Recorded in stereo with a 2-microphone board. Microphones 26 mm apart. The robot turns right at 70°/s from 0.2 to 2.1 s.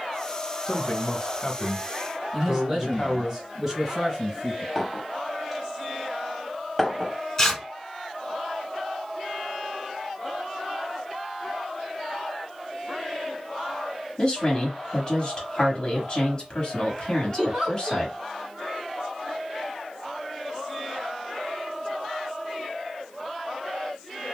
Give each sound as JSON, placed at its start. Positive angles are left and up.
{"t": 0.7, "sound": "a man speaking", "side_deg": 20, "distance_m": 1.1}
{"t": 2.3, "sound": "a man speaking", "side_deg": -25, "distance_m": 1.6}
{"t": 4.8, "sound": "a clink", "side_deg": 5, "distance_m": 0.6}
{"t": 7.4, "sound": "tearing paper", "side_deg": 25, "distance_m": 1.0}
{"t": 14.2, "sound": "a woman speaking", "side_deg": 30, "distance_m": 1.2}
{"t": 17.4, "sound": "a giggle", "side_deg": -20, "distance_m": 1.7}